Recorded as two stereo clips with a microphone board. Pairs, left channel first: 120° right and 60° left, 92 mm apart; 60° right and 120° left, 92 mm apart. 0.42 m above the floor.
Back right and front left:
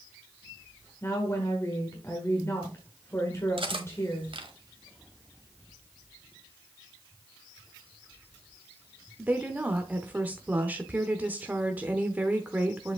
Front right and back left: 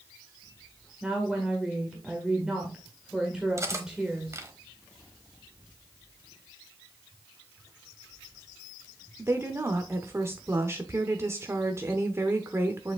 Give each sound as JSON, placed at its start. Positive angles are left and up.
{"t": 1.0, "sound": "a woman speaking", "azimuth_deg": -160, "distance_m": 1.5}
{"t": 3.6, "sound": "cutlery clinking", "azimuth_deg": 65, "distance_m": 1.2}
{"t": 9.2, "sound": "a woman speaking", "azimuth_deg": 110, "distance_m": 0.8}